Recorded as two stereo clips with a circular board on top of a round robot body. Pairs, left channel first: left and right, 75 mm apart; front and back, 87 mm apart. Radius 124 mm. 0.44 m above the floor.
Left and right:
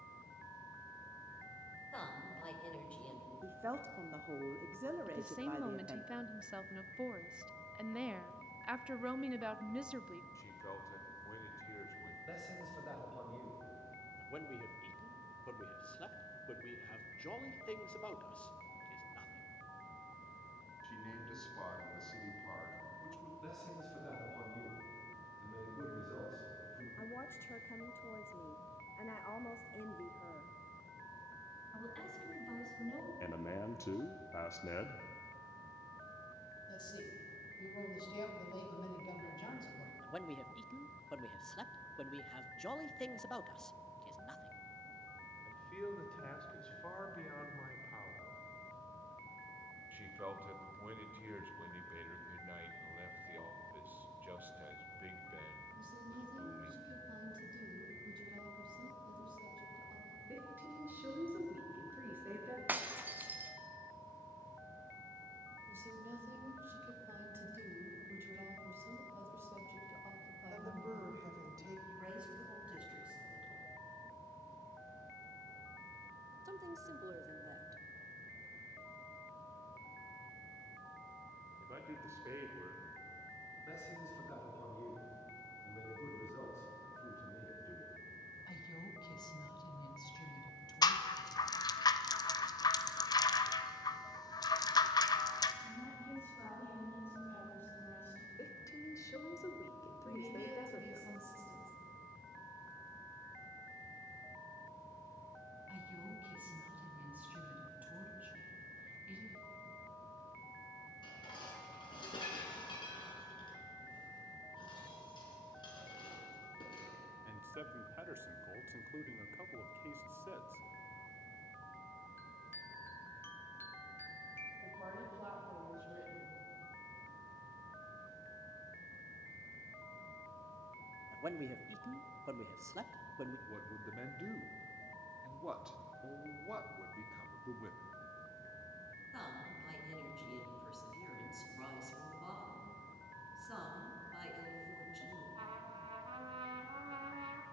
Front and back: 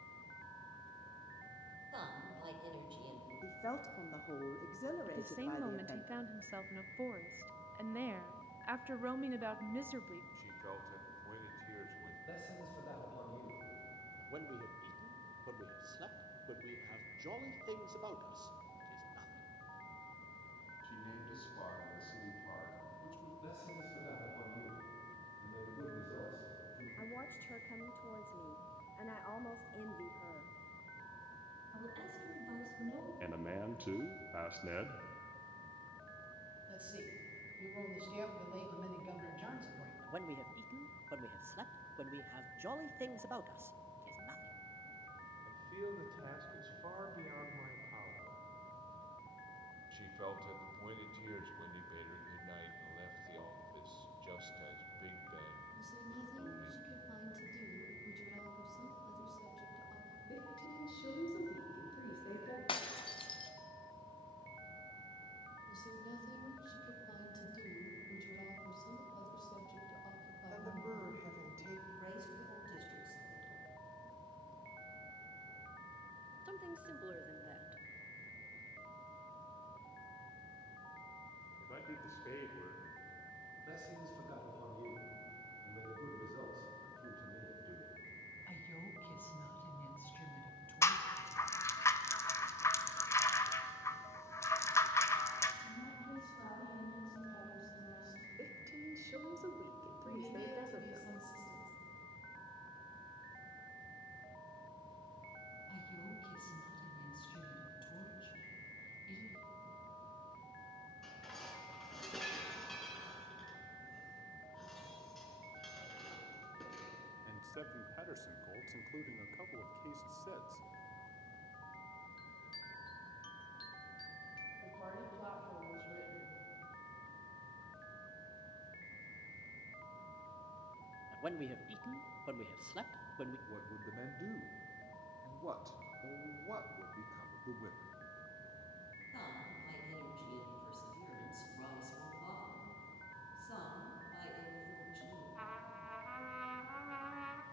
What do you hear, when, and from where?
1.9 s a woman speaking: 165° left, 3 m
3.4 s a woman speaking: 40° right, 1.0 m
5.1 s a woman speaking: 150° right, 0.8 m
10.3 s a man speaking: 130° left, 1.9 m
12.3 s a man speaking: 5° right, 3.5 m
14.2 s a man speaking: 160° left, 1.5 m
20.8 s a man speaking: 5° left, 4 m
23.4 s a man speaking: 5° left, 6 m
27.0 s a woman speaking: 50° left, 1.0 m
31.7 s a woman speaking: 170° left, 6 m
33.2 s a man speaking: 115° left, 0.9 m
36.7 s a man speaking: 105° left, 4 m
40.0 s a man speaking: 165° left, 0.8 m
45.5 s a man speaking: 165° left, 2.5 m
49.9 s a man speaking: 155° right, 1.9 m
55.8 s a woman speaking: 95° right, 5 m
60.3 s a woman speaking: 25° right, 7 m
62.7 s breaking glass: 25° right, 1.2 m
65.7 s a woman speaking: 35° right, 3.5 m
70.5 s a woman speaking: 125° right, 3.5 m
71.9 s a woman speaking: 165° right, 5.5 m
76.5 s a woman speaking: 110° right, 1.5 m
81.6 s a man speaking: 50° right, 2 m
83.7 s a man speaking: 145° left, 6 m
88.5 s a woman speaking: 65° left, 2.5 m
90.8 s a rattle: 60° left, 1.0 m
95.6 s a woman speaking: 30° left, 9.5 m
98.4 s a woman speaking: 130° left, 2 m
100.0 s a woman speaking: 35° right, 5 m
105.7 s a woman speaking: 20° right, 4.5 m
111.0 s dishes clattering: 85° left, 5 m
117.2 s a man speaking: 140° right, 1.2 m
122.2 s a chime: 30° left, 1.7 m
124.6 s a woman speaking: 130° right, 4 m
131.1 s a man speaking: 110° right, 1.0 m
133.5 s a man speaking: 165° right, 1.2 m
139.1 s a woman speaking: 5° right, 7 m
145.3 s a trumpet: 95° right, 1.3 m